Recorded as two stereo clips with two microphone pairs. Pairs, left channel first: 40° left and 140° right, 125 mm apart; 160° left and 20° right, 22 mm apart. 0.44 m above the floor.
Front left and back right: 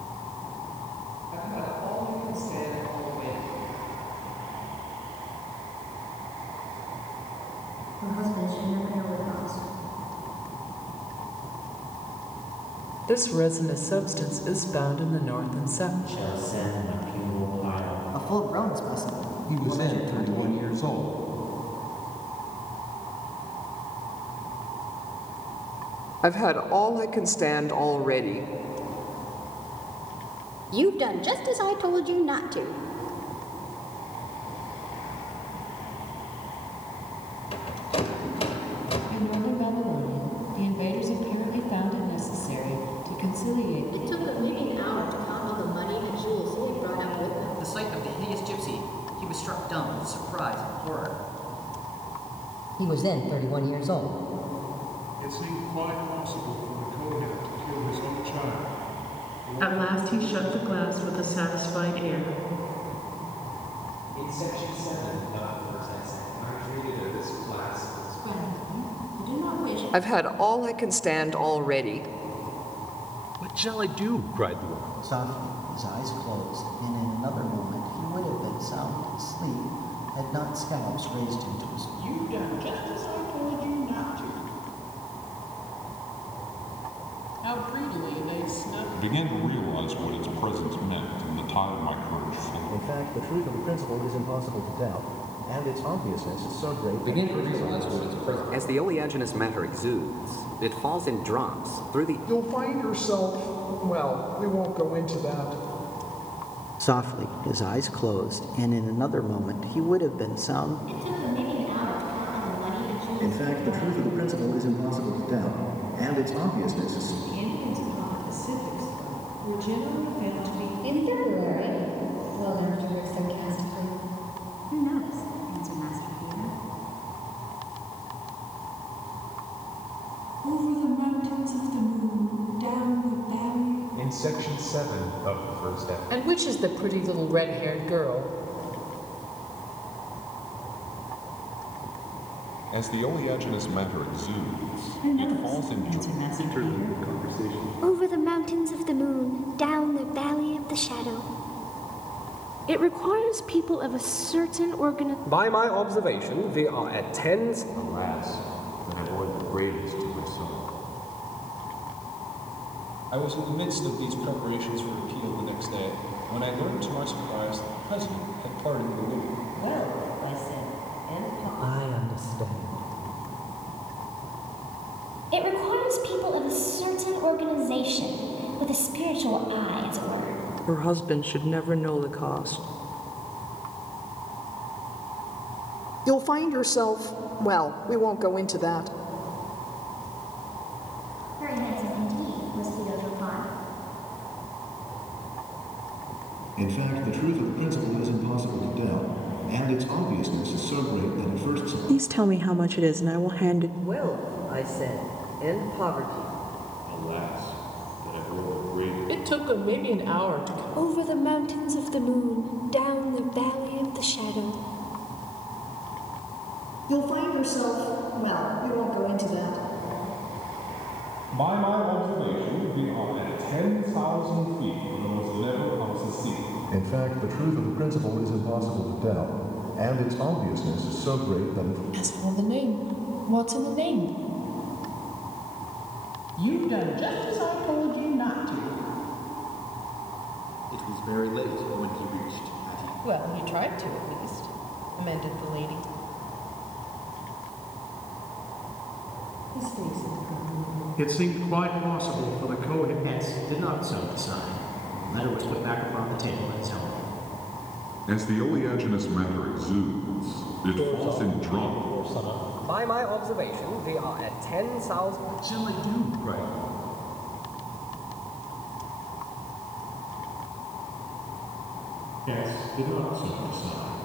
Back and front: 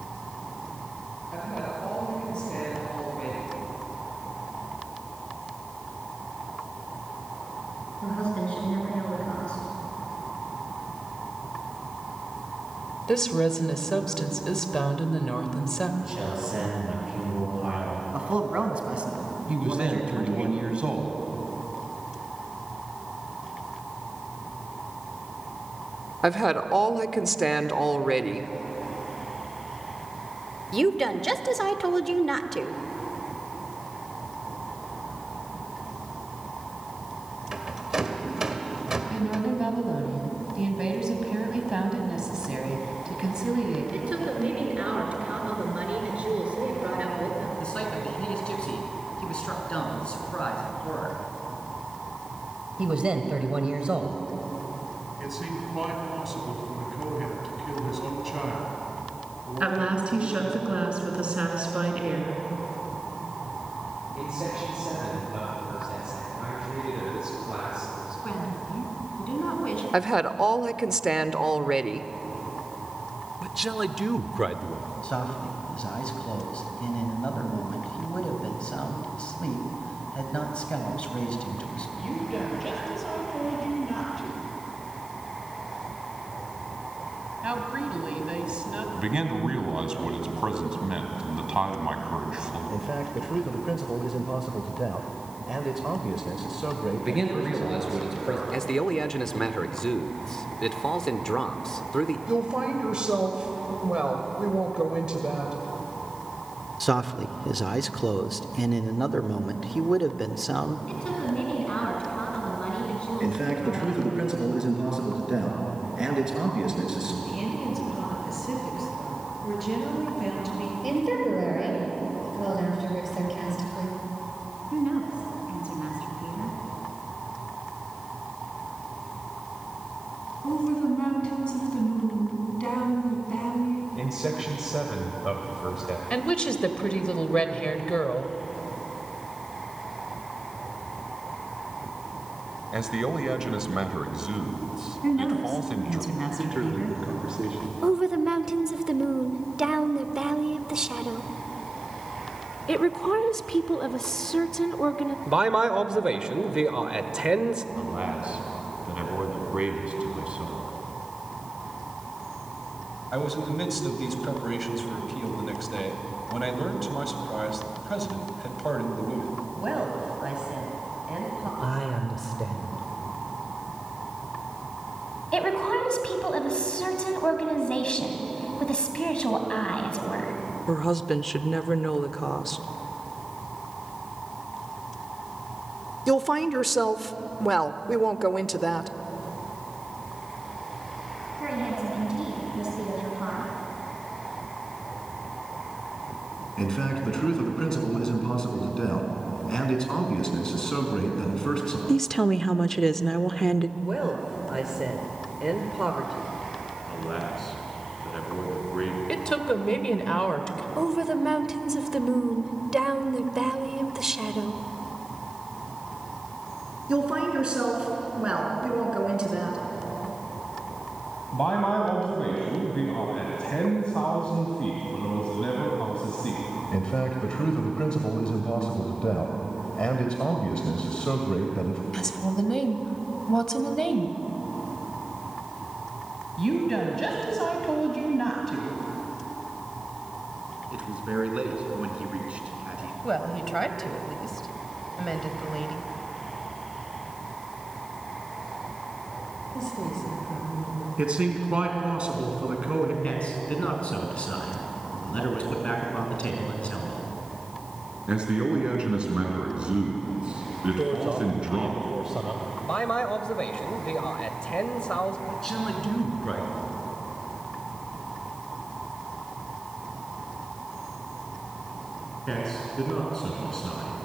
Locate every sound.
1.3 s a woman speaking: 160° right, 8 m; by 3.5 s 165° right, 9.5 m
8.0 s a woman speaking: 150° left, 5 m
13.1 s a woman speaking: 100° left, 2 m
16.0 s a man speaking: 50° left, 9 m
18.1 s a man speaking: 15° right, 3.5 m
19.5 s a man speaking: 20° right, 3.5 m
26.2 s a woman speaking: 35° left, 1.0 m
30.7 s a woman speaking: 120° right, 1.2 m
37.5 s a rattle: 35° left, 2 m
39.1 s a woman speaking: 30° left, 3.5 m
43.9 s a woman speaking: 15° right, 6 m
47.6 s a man speaking: 130° left, 4.5 m
52.8 s a man speaking: 10° right, 1.8 m
55.2 s a man speaking: 105° right, 4 m
59.6 s a woman speaking: 40° right, 5 m
64.1 s a man speaking: 30° left, 9 m
68.2 s a woman speaking: 175° left, 4.5 m
69.9 s a woman speaking: 50° right, 0.9 m
73.4 s a man speaking: 70° right, 0.9 m
75.0 s a man speaking: 165° left, 3 m
82.0 s a woman speaking: 120° right, 8.5 m
87.4 s a woman speaking: straight ahead, 3 m
89.0 s a man speaking: 20° left, 2.5 m
92.7 s a man speaking: 85° right, 1.4 m
97.0 s a man speaking: 90° right, 6 m
98.5 s a man speaking: 175° left, 1.1 m
102.3 s a woman speaking: 40° right, 2 m
106.8 s a man speaking: 55° left, 0.9 m
110.9 s a woman speaking: 160° right, 4.5 m
113.2 s a man speaking: 80° right, 5.5 m
117.2 s a woman speaking: 115° right, 8.5 m
120.8 s a woman speaking: 105° right, 10 m
124.7 s a woman speaking: 25° right, 5 m
130.4 s a woman speaking: 175° right, 4.5 m
133.9 s a man speaking: 90° right, 2.5 m
136.1 s a woman speaking: 160° left, 1.8 m
142.7 s a man speaking: 35° left, 1.8 m
145.0 s a woman speaking: 55° left, 3.5 m
146.4 s a man speaking: 65° right, 5.5 m
147.8 s a woman speaking: 40° right, 1.1 m
152.7 s a woman speaking: 135° left, 0.7 m
155.3 s a man speaking: 15° right, 1.3 m
157.8 s a man speaking: 20° right, 3.5 m
163.1 s a man speaking: 110° right, 2.5 m
169.5 s a woman speaking: 20° left, 3 m
171.6 s a man speaking: 115° right, 1.5 m
175.3 s a woman speaking: 170° right, 3 m
180.7 s a woman speaking: 80° left, 0.9 m
186.1 s a woman speaking: 65° left, 0.8 m
191.4 s a woman speaking: 75° right, 4.5 m
196.6 s a man speaking: 145° right, 4.5 m
201.9 s a woman speaking: 160° right, 0.7 m
203.8 s a woman speaking: 85° right, 1.7 m
206.9 s a man speaking: 125° right, 5 m
209.1 s a woman speaking: 165° right, 1.8 m
210.8 s a woman speaking: 40° left, 1.4 m
216.9 s a woman speaking: 15° left, 6 m
221.3 s a man speaking: straight behind, 3 m
226.7 s a man speaking: 160° left, 2.0 m
231.9 s a woman speaking: 135° right, 1.9 m
236.4 s a woman speaking: 85° left, 2.5 m
240.7 s a man speaking: 10° right, 3.5 m
243.0 s a woman speaking: 130° right, 2.0 m
249.5 s a woman speaking: 145° right, 8.5 m
251.0 s a man speaking: 40° right, 3.5 m
253.0 s a man speaking: 155° left, 4.5 m
258.1 s a man speaking: 55° right, 4 m
260.7 s a man speaking: 30° left, 1.8 m
262.6 s a man speaking: 155° left, 1.6 m
265.3 s a man speaking: 95° left, 5 m
272.3 s a man speaking: 135° right, 4 m